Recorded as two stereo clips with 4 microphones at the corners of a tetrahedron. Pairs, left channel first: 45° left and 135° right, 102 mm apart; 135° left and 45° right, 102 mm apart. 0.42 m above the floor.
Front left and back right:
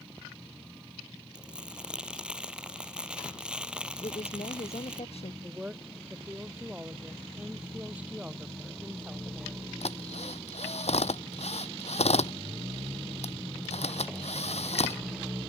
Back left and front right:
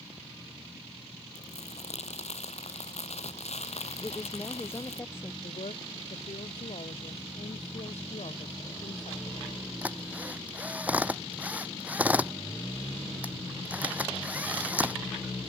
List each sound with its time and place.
1.4 s crumpling: 145° left
4.0 s a woman speaking: 65° left
5.4 s a woman speaking: 145° left
9.8 s a drill: 30° left